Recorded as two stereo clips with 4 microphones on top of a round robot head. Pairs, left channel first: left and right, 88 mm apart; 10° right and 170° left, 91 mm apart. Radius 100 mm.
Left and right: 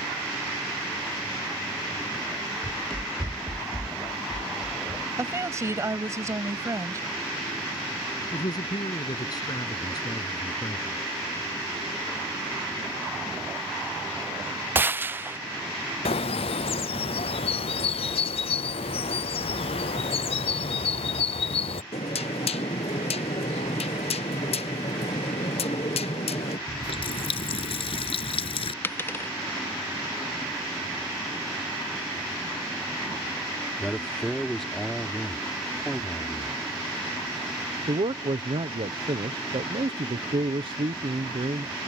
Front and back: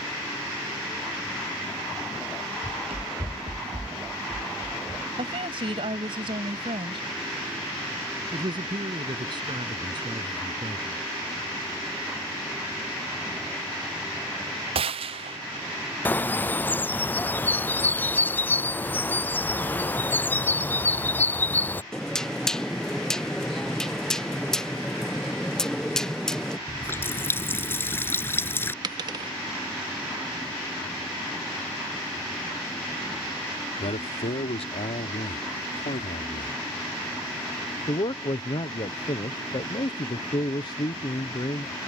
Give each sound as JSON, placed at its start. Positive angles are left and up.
{"t": 2.6, "sound": "running footsteps", "azimuth_deg": 165}
{"t": 5.2, "sound": "a woman speaking", "azimuth_deg": -150}
{"t": 8.3, "sound": "a man speaking", "azimuth_deg": 135}
{"t": 14.8, "sound": "a gunshot", "azimuth_deg": -160}
{"t": 16.1, "sound": "a bird", "azimuth_deg": 65}
{"t": 21.9, "sound": "knocking", "azimuth_deg": 75}
{"t": 26.7, "sound": "a running tap", "azimuth_deg": 60}
{"t": 28.8, "sound": "a dropped coin", "azimuth_deg": 145}
{"t": 33.8, "sound": "a man speaking", "azimuth_deg": 5}
{"t": 37.9, "sound": "a man speaking", "azimuth_deg": -55}